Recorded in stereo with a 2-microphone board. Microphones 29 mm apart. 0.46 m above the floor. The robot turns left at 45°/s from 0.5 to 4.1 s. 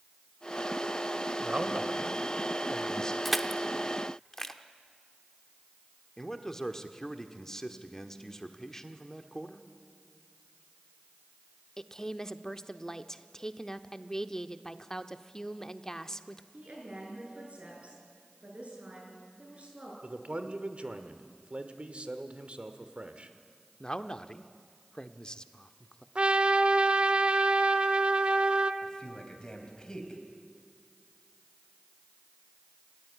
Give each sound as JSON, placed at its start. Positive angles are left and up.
{"t": 1.4, "sound": "a man speaking", "azimuth_deg": -130, "distance_m": 1.9}
{"t": 3.2, "sound": "crushing", "side_deg": 0, "distance_m": 0.9}
{"t": 6.2, "sound": "a man speaking", "side_deg": 15, "distance_m": 1.2}
{"t": 11.8, "sound": "a woman speaking", "side_deg": 20, "distance_m": 0.8}
{"t": 16.5, "sound": "a woman speaking", "side_deg": -45, "distance_m": 7.0}
{"t": 20.0, "sound": "a man speaking", "side_deg": -40, "distance_m": 1.4}
{"t": 23.8, "sound": "a man speaking", "side_deg": 30, "distance_m": 0.8}
{"t": 26.1, "sound": "a trumpet", "side_deg": -40, "distance_m": 0.9}
{"t": 28.8, "sound": "a man speaking", "side_deg": 25, "distance_m": 3.5}